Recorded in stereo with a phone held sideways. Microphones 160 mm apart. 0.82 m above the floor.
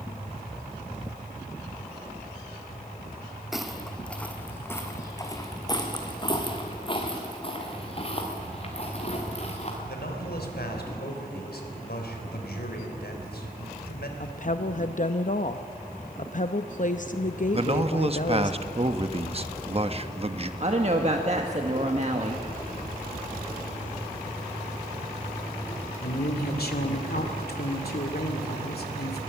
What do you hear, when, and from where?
3.5 s footsteps: centre (ahead or behind), 1.8 m; by 9.8 s 45° left (ahead or behind), 4.5 m
9.9 s a man speaking: 80° left, 4 m
14.2 s a woman speaking: 55° left (ahead or behind), 0.7 m
17.5 s a man speaking: 40° right (ahead or behind), 1.0 m
20.6 s a woman speaking: 45° right (ahead or behind), 1.3 m
26.0 s a man speaking: 75° left (ahead or behind), 2.5 m